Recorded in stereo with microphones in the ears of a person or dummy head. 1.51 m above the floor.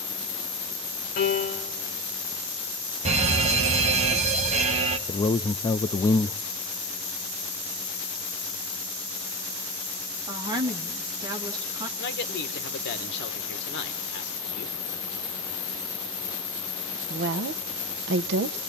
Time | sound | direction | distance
1.2 | a piano | 40° left (ahead or behind) | 2.5 m
3.0 | an alarm | 30° right (ahead or behind) | 1.5 m
5.1 | a man speaking | 25° left (ahead or behind) | 0.5 m
10.3 | a woman speaking | 20° right (ahead or behind) | 3 m
12.0 | a man speaking | 60° left (ahead or behind) | 1.8 m
17.1 | a woman speaking | 60° right (ahead or behind) | 1.0 m